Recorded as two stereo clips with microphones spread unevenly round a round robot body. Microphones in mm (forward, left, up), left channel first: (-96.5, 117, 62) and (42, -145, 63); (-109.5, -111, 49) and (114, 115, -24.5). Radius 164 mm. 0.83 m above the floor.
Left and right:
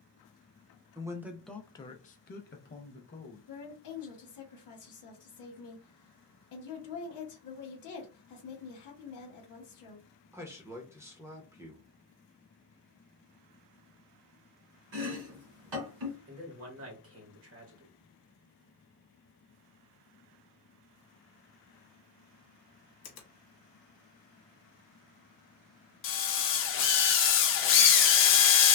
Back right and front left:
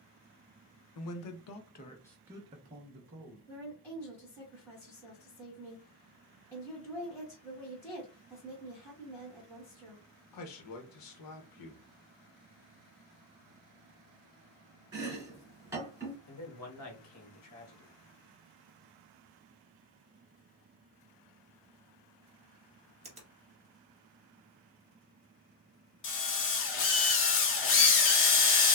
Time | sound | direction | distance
0.9 | a man speaking | 135° right | 0.7 m
3.5 | a woman speaking | 135° left | 0.9 m
10.3 | a man speaking | 140° right | 0.7 m
14.9 | chopping | 40° right | 2 m
16.3 | a man speaking | 90° right | 1.2 m
23.0 | a finger snap | 100° left | 1.1 m
26.0 | a drill | 165° left | 0.7 m